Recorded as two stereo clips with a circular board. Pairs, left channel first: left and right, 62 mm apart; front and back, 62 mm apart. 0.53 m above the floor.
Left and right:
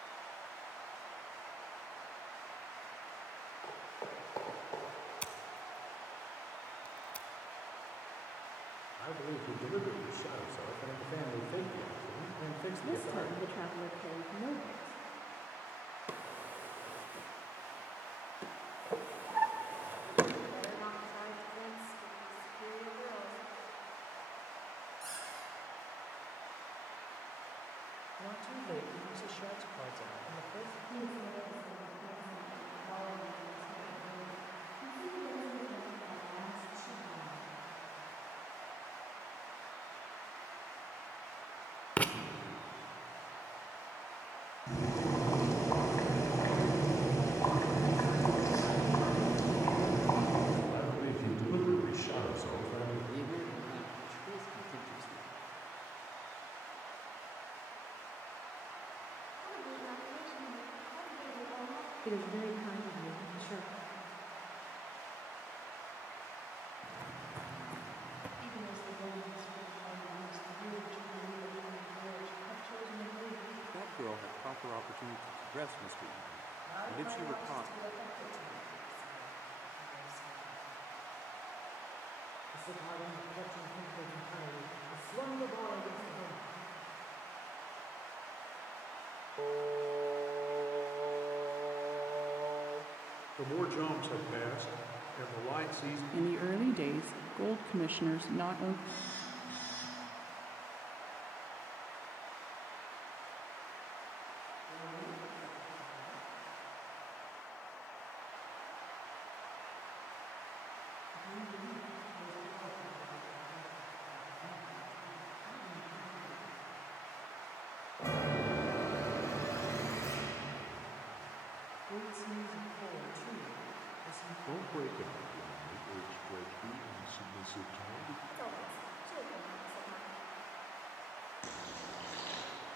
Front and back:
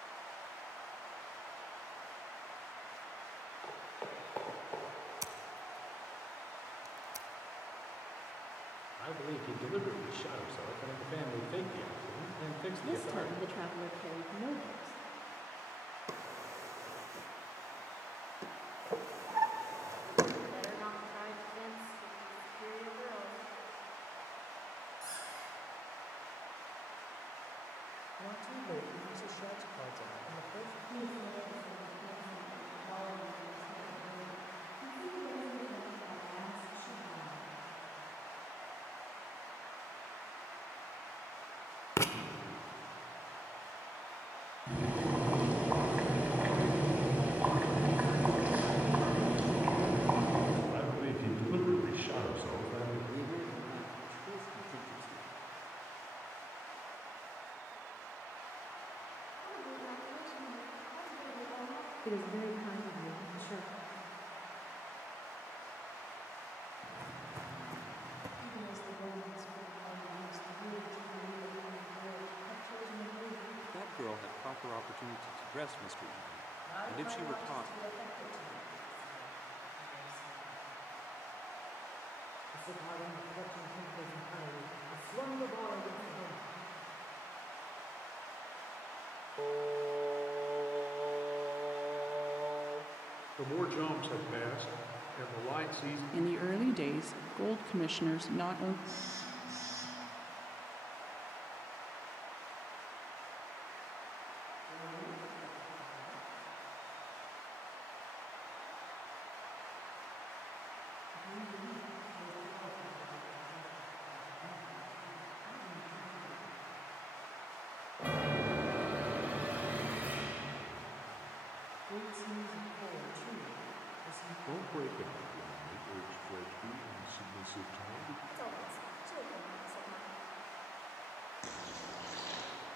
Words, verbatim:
I believe he deliberately shot himself and had the family fake the accident and fix the This time the traveler carried no books. Better not drive fence with these superior girls. Not too late to use a shot to call down on the first piece of the It is very kind of you, I'm sure. Even as the bones that girl had proper opportunity to dress Mister Eden, and if she were taught. The cicada, clutching pimples entirely, swung the ball against the rim. The more jumps have passed, and the light season. In the early days, gold commissioners not only. Don't break it up, Lonnie, urged Fredby in submissive tone.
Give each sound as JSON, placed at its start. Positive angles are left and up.
{"t": 3.6, "sound": "footsteps", "azimuth_deg": 70, "distance_m": 3.5}
{"t": 5.2, "sound": "scissors", "azimuth_deg": 160, "distance_m": 1.1}
{"t": 9.0, "sound": "a man speaking", "azimuth_deg": 70, "distance_m": 2.0}
{"t": 12.8, "sound": "a woman speaking", "azimuth_deg": 105, "distance_m": 0.9}
{"t": 16.1, "sound": "a drawer", "azimuth_deg": -150, "distance_m": 0.8}
{"t": 20.5, "sound": "a woman speaking", "azimuth_deg": 110, "distance_m": 2.5}
{"t": 25.0, "sound": "a squeak", "azimuth_deg": 0, "distance_m": 8.0}
{"t": 28.2, "sound": "a woman speaking", "azimuth_deg": 10, "distance_m": 1.8}
{"t": 30.9, "sound": "a woman speaking", "azimuth_deg": 15, "distance_m": 5.0}
{"t": 36.1, "sound": "a woman speaking", "azimuth_deg": -55, "distance_m": 5.0}
{"t": 42.0, "sound": "writing", "azimuth_deg": 25, "distance_m": 1.2}
{"t": 44.7, "sound": "boiling", "azimuth_deg": 115, "distance_m": 4.5}
{"t": 50.7, "sound": "a man speaking", "azimuth_deg": 120, "distance_m": 3.0}
{"t": 53.1, "sound": "a man speaking", "azimuth_deg": 180, "distance_m": 1.6}
{"t": 59.4, "sound": "a woman speaking", "azimuth_deg": -20, "distance_m": 3.5}
{"t": 62.0, "sound": "a woman speaking", "azimuth_deg": 35, "distance_m": 1.2}
{"t": 66.8, "sound": "footsteps", "azimuth_deg": -125, "distance_m": 3.0}
{"t": 68.4, "sound": "a woman speaking", "azimuth_deg": -20, "distance_m": 3.0}
{"t": 73.6, "sound": "a man speaking", "azimuth_deg": -85, "distance_m": 0.7}
{"t": 76.7, "sound": "a woman speaking", "azimuth_deg": -75, "distance_m": 3.5}
{"t": 82.5, "sound": "a man speaking", "azimuth_deg": 55, "distance_m": 1.8}
{"t": 89.4, "sound": "singing", "azimuth_deg": -115, "distance_m": 0.8}
{"t": 93.4, "sound": "a man speaking", "azimuth_deg": 55, "distance_m": 1.7}
{"t": 96.1, "sound": "a woman speaking", "azimuth_deg": -90, "distance_m": 0.7}
{"t": 98.8, "sound": "a phone buzzing", "azimuth_deg": 150, "distance_m": 3.5}
{"t": 104.7, "sound": "a woman speaking", "azimuth_deg": -145, "distance_m": 4.0}
{"t": 111.1, "sound": "a man speaking", "azimuth_deg": -135, "distance_m": 4.0}
{"t": 118.0, "sound": "a chime", "azimuth_deg": 120, "distance_m": 2.5}
{"t": 121.9, "sound": "a woman speaking", "azimuth_deg": 135, "distance_m": 2.5}
{"t": 124.5, "sound": "a man speaking", "azimuth_deg": 140, "distance_m": 1.3}
{"t": 128.3, "sound": "a woman speaking", "azimuth_deg": 25, "distance_m": 2.5}
{"t": 131.4, "sound": "frying", "azimuth_deg": 40, "distance_m": 5.0}